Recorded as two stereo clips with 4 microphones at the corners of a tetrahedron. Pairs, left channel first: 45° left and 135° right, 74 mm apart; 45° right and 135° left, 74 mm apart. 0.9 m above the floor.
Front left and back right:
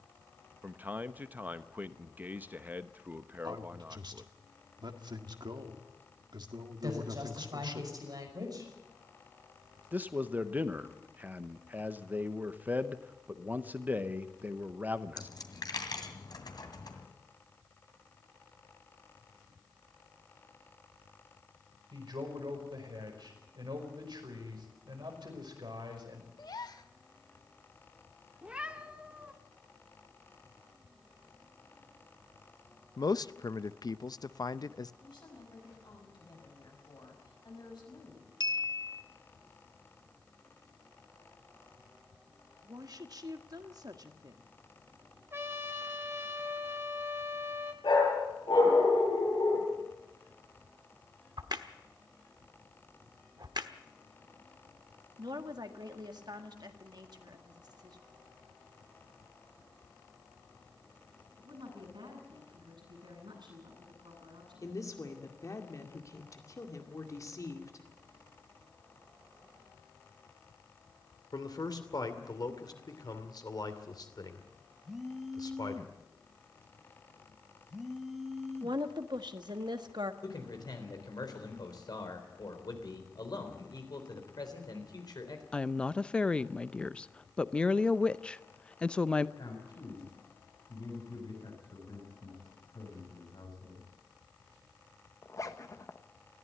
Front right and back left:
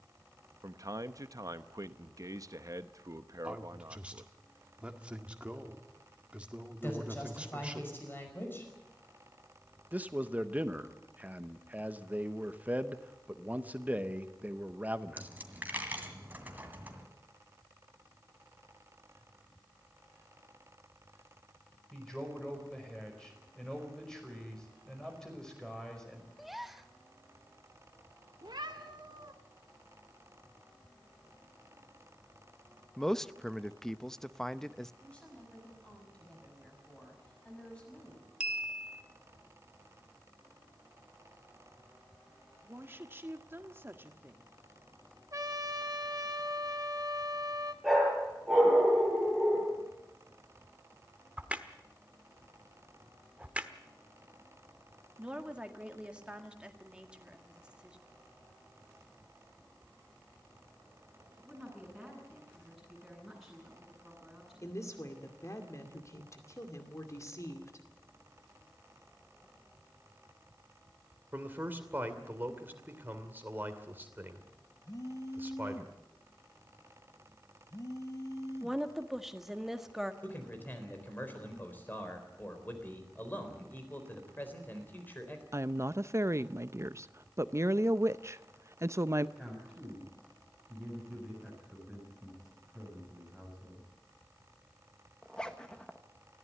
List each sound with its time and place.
0.6 s a man speaking: 160° left, 0.9 m
3.4 s a man speaking: 150° right, 1.7 m
6.8 s a woman speaking: 105° right, 5.5 m
9.9 s a man speaking: straight behind, 1.0 m
15.2 s a dropped coin: 70° left, 2 m
21.9 s a man speaking: 125° right, 5 m
26.4 s a gasp: 50° left, 0.9 m
28.4 s a cat meowing: 150° left, 1.4 m
33.0 s a man speaking: 40° left, 0.6 m
35.0 s a woman speaking: 30° left, 6 m
38.4 s a clink: 60° left, 1.0 m
42.6 s a woman speaking: 165° right, 1.4 m
45.3 s a trumpet: 170° left, 1.4 m
47.8 s a dog barking: 45° left, 7.5 m
51.4 s a crack: 155° right, 1.1 m
55.2 s a woman speaking: 150° right, 1.9 m
61.4 s a woman speaking: 135° right, 9.5 m
64.6 s a woman speaking: straight ahead, 2 m
71.3 s a man speaking: 70° left, 2.5 m
74.8 s a phone buzzing: 50° right, 1.3 m
78.6 s a woman speaking: 140° right, 1.4 m
80.2 s a man speaking: 20° left, 4 m
85.5 s a woman speaking: 115° left, 0.6 m
89.4 s a man speaking: 45° left, 7.5 m
95.2 s a zipper: 30° left, 1.2 m